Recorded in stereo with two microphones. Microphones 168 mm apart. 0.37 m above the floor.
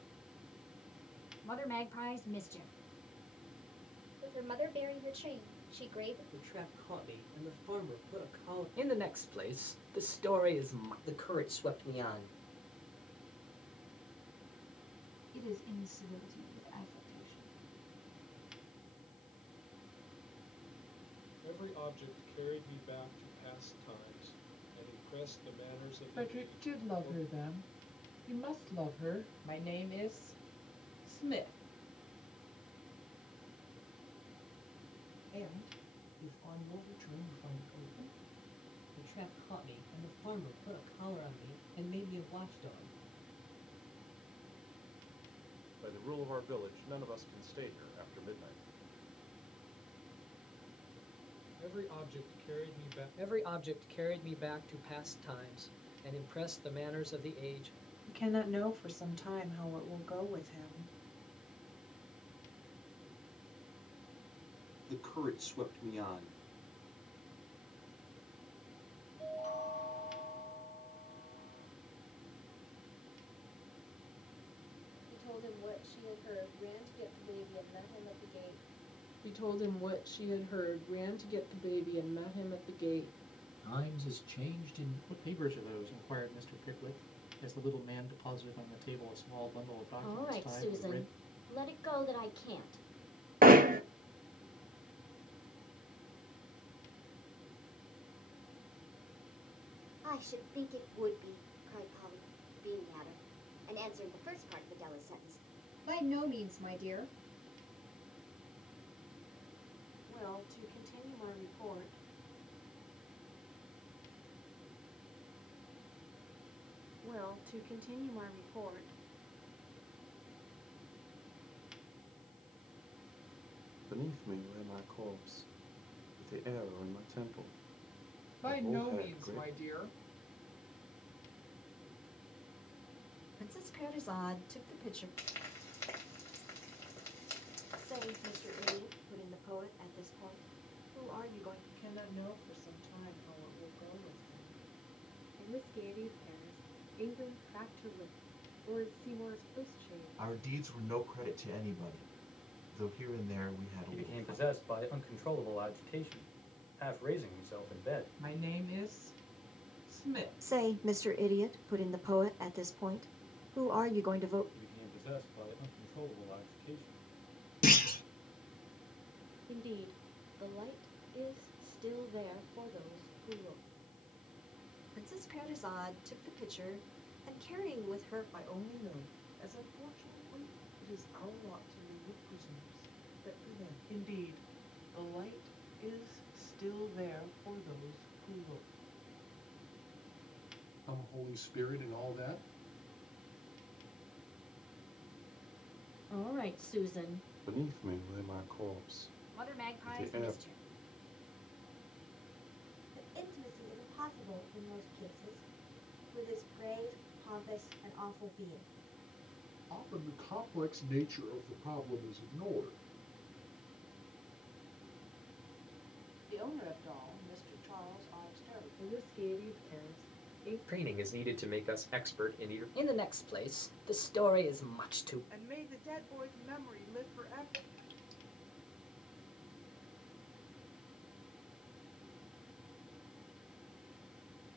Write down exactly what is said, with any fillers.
Mother Magpie's mischief. With her mother bearing her chain, she grave. The trap caught me, and the farmer put a collar. In the next place, the story is the current swept me on. It is incivility with affectation. Every object carried me back to past times, and impressed the manners of the Frederick did love her then. He must love her. My name is Smith. And if on your return you find it open, the trap caught me, and the farmer put a collar on me and made me a watchdog. By the rule of our village, none of us can stay here after midnight. Every object carried me back. Every object carried me back to past times, and impressed the manners of the age. We cannot know for some time how it will go with him. The current swept me on. He told him what she had heard, ran to get the baby, and met him at the gate. We told him what she had heard, ran to get the baby, and met him at the gate. Times has changed in... What papers are those? Inquired Mister Pickwick, as the little man deposited on the table a small bundle of documents. All right, tied Susan. Red... Let it go that I can't. I should think it would be, cried Polly, beaming at her, and answering the first part of Adela's sentence. By no means, my dear. Well, to continue my report, well, to continue my report, beneath me lay my corpse, with the arrow in my temple. By no means, my dear. Princess Scheherazade took the picture. Say, Mister Idiot, put in the poet at this point, who are you going? Cannot know for some time how it will go with him. In this gaiety's Paris, England cracked her whips. Lord Seymour's postchaise. Our deeds were no credit to anybody, though here and there we had a He became fun. Possessed by uncontrollable agitation, half raising himself in bed. My name is Smith. Say, Mister Idiot, put in the poet at this point, who are you going to vote? He became possessed by uncontrollable agitation. Indeed, the light is still there for those who look. Princess Scheherazade took the picture, and carrying with her, I only know, as unfortunately it is our lot to live with prisoners, that for them, indeed, the light is still there for those who look. Come, Holy Spirit, and all that. All right, Susan. Beneath me lay my corpse. Mother Magpie's mischief. But intimacy is impossible in most cases with this grave, pompous, and awful being. Often the complex nature of the problem is ignored. The owner of Doll, Mister Charles R. Sterling. In this gaiety's Paris, training is needed to make us expert in either. In the next place, the story is much too. And may the dead boy's memory live forever.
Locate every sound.
1.4 s a woman speaking: 15° left (ahead or behind), 1.0 m
4.2 s a woman speaking: 35° right (ahead or behind), 1.3 m
6.3 s a man speaking: 25° right (ahead or behind), 1.3 m
8.8 s a man speaking: 10° right (ahead or behind), 0.9 m
11.1 s a man speaking: 30° left (ahead or behind), 1.5 m
15.3 s a woman speaking: 20° left (ahead or behind), 3 m
21.4 s a man speaking: 40° left (ahead or behind), 1.2 m
26.2 s a woman speaking: centre (ahead or behind), 2.5 m
29.4 s a woman speaking: 30° left (ahead or behind), 2 m
35.3 s a woman speaking: 25° left (ahead or behind), 2.0 m
39.0 s a man speaking: 40° left (ahead or behind), 1.8 m
45.8 s a man speaking: 20° right (ahead or behind), 0.9 m
51.6 s a man speaking: centre (ahead or behind), 1.0 m
53.2 s a man speaking: 5° right (ahead or behind), 0.8 m
58.1 s a woman speaking: centre (ahead or behind), 2 m
64.9 s a man speaking: centre (ahead or behind), 2 m
69.2 s a chime: 45° left (ahead or behind), 1.5 m
75.1 s a woman speaking: 40° left (ahead or behind), 1.6 m
79.2 s a woman speaking: 25° left (ahead or behind), 0.9 m
83.6 s a man speaking: 25° left (ahead or behind), 2 m
85.1 s a man speaking: 25° left (ahead or behind), 2 m
90.0 s a woman speaking: 25° left (ahead or behind), 1.2 m
93.4 s hammering: 55° right (ahead or behind), 0.6 m
100.0 s a woman speaking: 15° right (ahead or behind), 1.3 m
105.9 s a woman speaking: 50° right (ahead or behind), 1.3 m
110.1 s a woman speaking: 20° left (ahead or behind), 2.5 m
117.0 s a woman speaking: 10° right (ahead or behind), 1.1 m
123.9 s a man speaking: 20° right (ahead or behind), 0.8 m
128.4 s a woman speaking: 10° left (ahead or behind), 2 m
133.4 s a woman speaking: 5° left (ahead or behind), 1.4 m
135.2 s frying: 15° left (ahead or behind), 2.5 m
137.8 s a woman speaking: 5° right (ahead or behind), 1.3 m
141.7 s a woman speaking: 40° left (ahead or behind), 1.2 m
145.4 s a woman speaking: 10° left (ahead or behind), 2 m
150.2 s a man speaking: 20° right (ahead or behind), 2.5 m
153.9 s a man speaking: 15° left (ahead or behind), 1.5 m
158.2 s a woman speaking: 20° right (ahead or behind), 3 m
160.4 s a woman speaking: 20° right (ahead or behind), 0.8 m
164.5 s a man speaking: 30° left (ahead or behind), 2 m
167.6 s a clunk: 60° left (ahead or behind), 0.8 m
169.5 s a woman speaking: 25° right (ahead or behind), 1.0 m
174.9 s a woman speaking: 5° right (ahead or behind), 1.0 m
178.3 s a woman speaking: 5° right (ahead or behind), 1.7 m
183.9 s a woman speaking: 5° right (ahead or behind), 2.5 m
190.9 s a man speaking: 25° left (ahead or behind), 2.5 m
196.1 s a woman speaking: 5° left (ahead or behind), 1.5 m
197.5 s a man speaking: 25° right (ahead or behind), 1.2 m
199.3 s a woman speaking: 5° right (ahead or behind), 1.4 m
202.9 s a woman speaking: 20° right (ahead or behind), 2.5 m
209.7 s a man speaking: 25° right (ahead or behind), 2.5 m
216.3 s a woman speaking: 20° right (ahead or behind), 2.5 m
218.8 s a woman speaking: centre (ahead or behind), 1.0 m
220.7 s a man speaking: 15° right (ahead or behind), 0.9 m
222.8 s a man speaking: 30° left (ahead or behind), 1.1 m
225.3 s a woman speaking: 10° right (ahead or behind), 1.1 m
227.5 s dripping: 55° right (ahead or behind), 1.2 m